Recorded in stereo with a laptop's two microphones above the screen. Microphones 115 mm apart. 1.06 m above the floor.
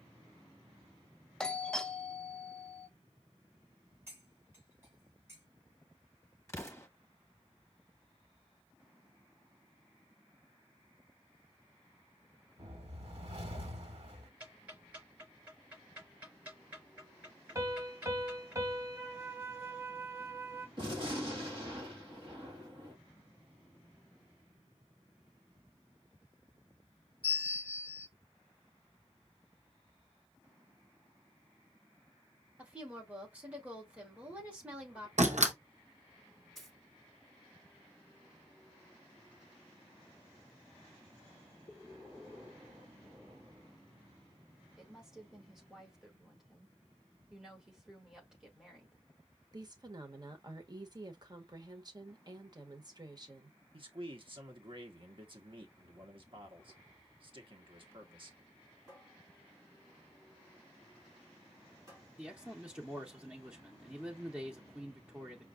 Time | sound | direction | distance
1.4 | a doorbell | 5° left (ahead or behind) | 0.5 m
4.1 | cutlery clinking | 20° right (ahead or behind) | 3 m
6.5 | an explosion | 25° left (ahead or behind) | 1.1 m
12.6 | a whoosh | 55° right (ahead or behind) | 1.6 m
14.4 | ticking | 15° right (ahead or behind) | 4 m
17.6 | a piano | 30° right (ahead or behind) | 1.2 m
18.9 | a flute | 20° right (ahead or behind) | 0.5 m
20.8 | a gunshot | 40° right (ahead or behind) | 1.5 m
27.2 | a bell | 15° right (ahead or behind) | 3.5 m
32.6 | a woman speaking | 10° right (ahead or behind) | 2 m
35.2 | a door slam | 80° right | 0.9 m
36.5 | a dropped coin | centre (ahead or behind) | 3.5 m
41.7 | breathing | 35° right (ahead or behind) | 1.6 m
44.8 | a woman speaking | 5° right (ahead or behind) | 1.9 m
49.5 | a woman speaking | 35° right (ahead or behind) | 1.1 m
53.7 | a man speaking | 45° right (ahead or behind) | 1.2 m
58.9 | a cupboard door | 25° right (ahead or behind) | 3 m
62.2 | a man speaking | 10° right (ahead or behind) | 0.7 m